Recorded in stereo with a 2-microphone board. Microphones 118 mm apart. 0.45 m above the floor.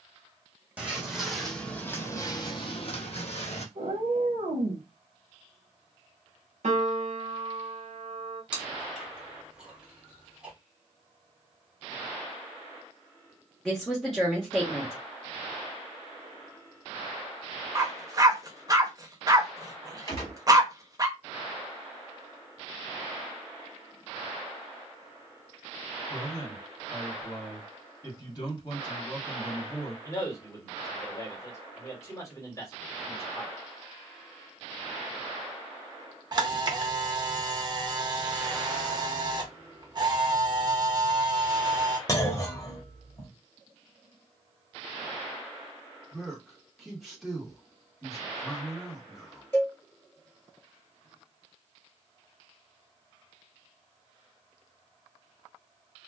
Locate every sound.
0.8 s footsteps: 10° right (ahead or behind), 1.1 m; by 3.6 s 65° left (ahead or behind), 0.9 m
3.8 s a cat meowing: 70° right (ahead or behind), 1.0 m
6.6 s a piano: 70° right (ahead or behind), 0.7 m
8.5 s chewing: 5° right (ahead or behind), 1.1 m
13.7 s a woman speaking: 5° left (ahead or behind), 0.8 m
17.8 s a dog barking: 30° right (ahead or behind), 0.6 m
20.1 s a gunshot: 30° left (ahead or behind), 1.6 m
26.1 s a man speaking: 35° left (ahead or behind), 1.8 m
30.1 s a man speaking: 25° left (ahead or behind), 1.5 m
36.3 s a camera shutter: 35° right (ahead or behind), 0.6 m
42.1 s a clunk: 30° left (ahead or behind), 1.0 m
46.1 s a man speaking: centre (ahead or behind), 1.2 m
49.5 s a cowbell: 15° left (ahead or behind), 1.2 m